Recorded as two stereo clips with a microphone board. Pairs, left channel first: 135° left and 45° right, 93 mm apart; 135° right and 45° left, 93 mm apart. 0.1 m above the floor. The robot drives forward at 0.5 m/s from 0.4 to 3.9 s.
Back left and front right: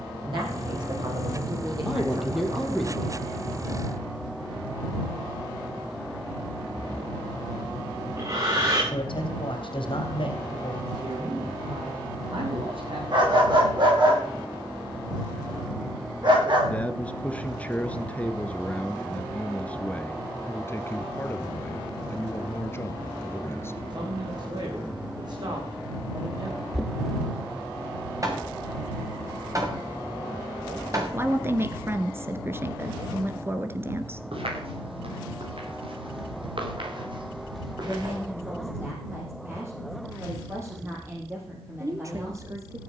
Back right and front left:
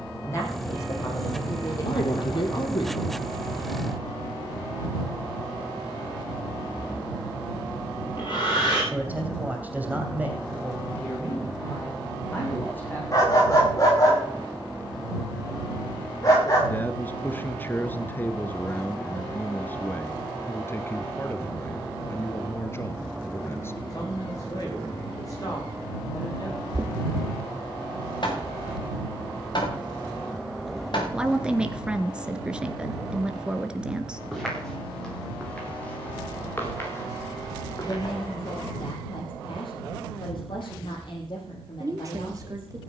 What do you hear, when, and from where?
0.2 s a woman speaking: 75° right, 5.5 m; by 2.7 s 90° right, 5.5 m
1.9 s a man speaking: 130° right, 3 m; by 3.2 s 140° right, 3.5 m
6.6 s breathing: 95° right, 8 m
8.9 s a man speaking: 120° left, 3 m
10.9 s a man speaking: 65° right, 6.5 m
13.1 s a dog barking: 80° right, 8.5 m
16.7 s a man speaking: 170° right, 1.1 m
20.5 s a man speaking: straight behind, 1.4 m
23.9 s a man speaking: 85° right, 6.5 m
26.7 s knocking: 45° left, 1.0 m
28.2 s hammering: 100° right, 4.5 m
31.1 s a woman speaking: 25° right, 1.4 m
34.3 s footsteps: 50° right, 8 m; by 38.2 s 85° right, 6.5 m
37.8 s a woman speaking: 105° right, 4.5 m
41.8 s a woman speaking: straight ahead, 2.5 m